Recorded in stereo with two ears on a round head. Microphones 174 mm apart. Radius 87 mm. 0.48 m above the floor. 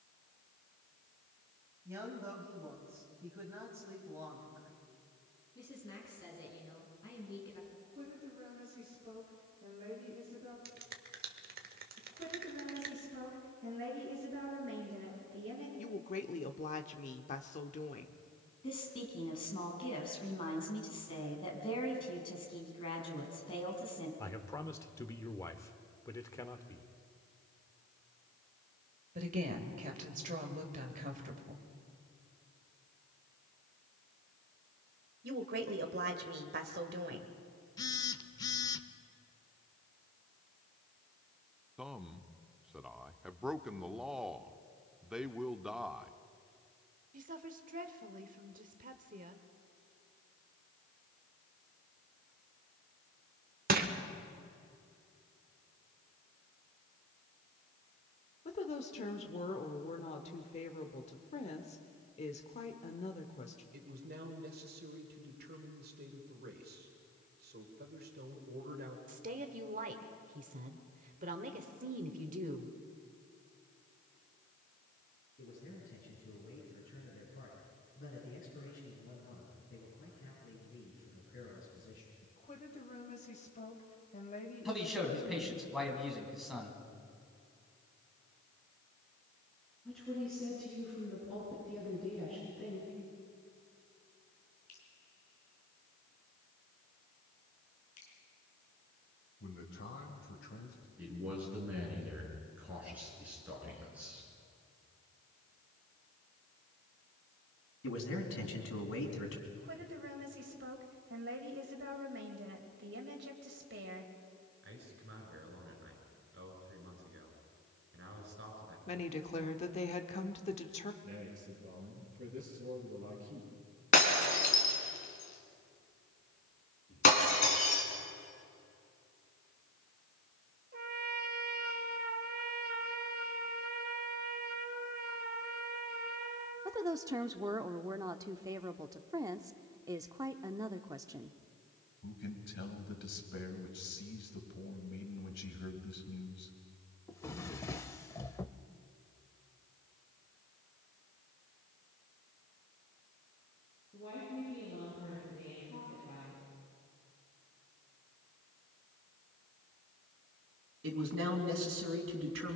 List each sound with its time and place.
1.9 s a man speaking: 15° right (ahead or behind), 3.5 m
5.5 s a woman speaking: 20° left (ahead or behind), 6 m
7.7 s a woman speaking: 25° right (ahead or behind), 7 m
10.7 s a finger snap: 50° right (ahead or behind), 1.3 m
12.0 s a woman speaking: 35° right (ahead or behind), 8.5 m
15.8 s a woman speaking: 40° left (ahead or behind), 0.9 m
18.6 s a woman speaking: 25° left (ahead or behind), 4 m
24.2 s a man speaking: 15° left (ahead or behind), 1.2 m
29.1 s a woman speaking: 40° right (ahead or behind), 2 m
35.2 s a woman speaking: 50° right (ahead or behind), 1.8 m
37.8 s a phone buzzing: 20° left (ahead or behind), 0.6 m
41.8 s a man speaking: 5° right (ahead or behind), 0.7 m
47.1 s a woman speaking: 40° right (ahead or behind), 1.4 m
53.7 s crushing: 50° right (ahead or behind), 1.4 m
58.5 s a woman speaking: 35° left (ahead or behind), 1.2 m
63.7 s a man speaking: 55° right (ahead or behind), 2 m
69.1 s a woman speaking: 45° right (ahead or behind), 1.9 m
75.4 s a man speaking: 45° left (ahead or behind), 7.5 m
82.2 s a woman speaking: 40° left (ahead or behind), 2.5 m
84.7 s a man speaking: centre (ahead or behind), 3 m
89.8 s a woman speaking: centre (ahead or behind), 6.5 m
94.7 s dripping: 40° left (ahead or behind), 4.5 m
99.4 s a man speaking: 60° left (ahead or behind), 2.5 m
101.0 s a man speaking: 10° right (ahead or behind), 7.5 m
107.8 s a man speaking: 75° left (ahead or behind), 4.5 m
109.5 s a woman speaking: 60° right (ahead or behind), 3 m
114.6 s a man speaking: 55° right (ahead or behind), 5 m
118.9 s a woman speaking: 35° left (ahead or behind), 1.3 m
121.0 s a man speaking: 40° right (ahead or behind), 6 m
123.9 s breaking glass: 40° left (ahead or behind), 3 m
130.7 s a trumpet: 55° right (ahead or behind), 1.7 m
136.7 s a woman speaking: 20° right (ahead or behind), 0.7 m
142.0 s a man speaking: 65° left (ahead or behind), 3 m
147.1 s a drawer: 15° left (ahead or behind), 0.7 m
153.9 s a woman speaking: 30° left (ahead or behind), 9.5 m
160.8 s a man speaking: 70° right (ahead or behind), 3 m